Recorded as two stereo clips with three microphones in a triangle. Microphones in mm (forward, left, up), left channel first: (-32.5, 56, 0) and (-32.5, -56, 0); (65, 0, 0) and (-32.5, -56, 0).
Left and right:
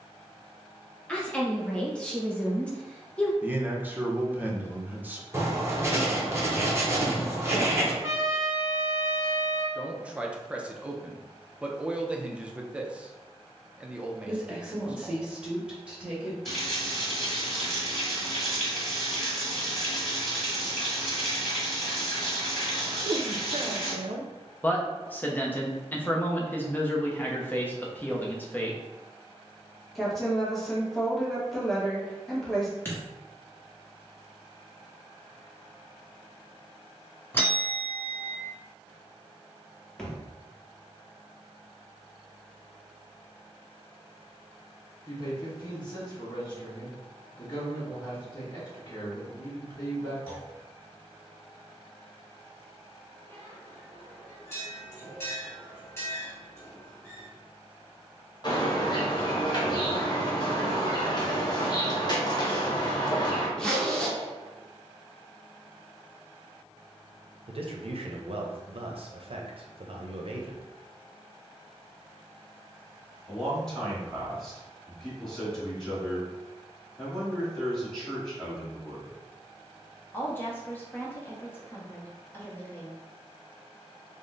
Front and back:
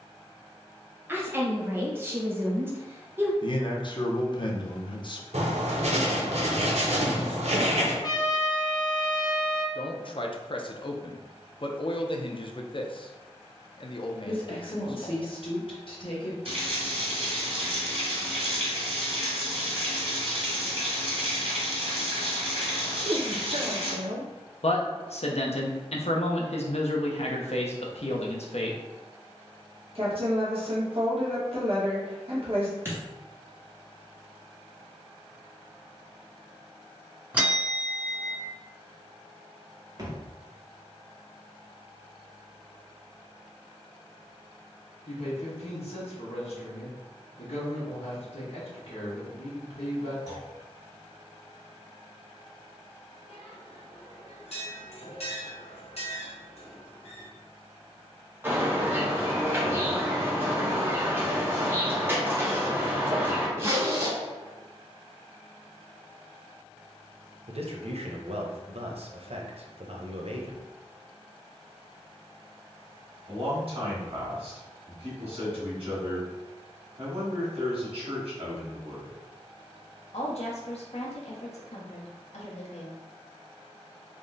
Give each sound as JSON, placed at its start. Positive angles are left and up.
{"t": 1.1, "sound": "a woman speaking", "azimuth_deg": 160, "distance_m": 0.5}
{"t": 3.4, "sound": "a man speaking", "azimuth_deg": -15, "distance_m": 0.7}
{"t": 5.3, "sound": "writing", "azimuth_deg": -160, "distance_m": 0.8}
{"t": 8.0, "sound": "a trumpet", "azimuth_deg": -25, "distance_m": 0.6}
{"t": 9.8, "sound": "a man speaking", "azimuth_deg": -10, "distance_m": 0.5}
{"t": 14.3, "sound": "a woman speaking", "azimuth_deg": -10, "distance_m": 1.3}
{"t": 16.4, "sound": "a running tap", "azimuth_deg": 180, "distance_m": 1.7}
{"t": 22.9, "sound": "a man speaking", "azimuth_deg": -120, "distance_m": 0.6}
{"t": 24.6, "sound": "a man speaking", "azimuth_deg": 15, "distance_m": 0.7}
{"t": 29.9, "sound": "a woman speaking", "azimuth_deg": 180, "distance_m": 1.1}
{"t": 32.9, "sound": "a dropped coin", "azimuth_deg": 150, "distance_m": 1.0}
{"t": 37.3, "sound": "a bell", "azimuth_deg": 140, "distance_m": 1.3}
{"t": 40.0, "sound": "a thud", "azimuth_deg": 170, "distance_m": 1.0}
{"t": 45.1, "sound": "a man speaking", "azimuth_deg": 45, "distance_m": 1.4}
{"t": 50.3, "sound": "a clunk", "azimuth_deg": 155, "distance_m": 1.8}
{"t": 53.3, "sound": "a bell", "azimuth_deg": 25, "distance_m": 1.2}
{"t": 58.4, "sound": "a bird", "azimuth_deg": 140, "distance_m": 0.8}
{"t": 63.6, "sound": "a zipper", "azimuth_deg": 165, "distance_m": 0.9}
{"t": 67.5, "sound": "a man speaking", "azimuth_deg": -125, "distance_m": 0.7}
{"t": 73.3, "sound": "a man speaking", "azimuth_deg": 175, "distance_m": 1.7}
{"t": 80.1, "sound": "a woman speaking", "azimuth_deg": 20, "distance_m": 1.0}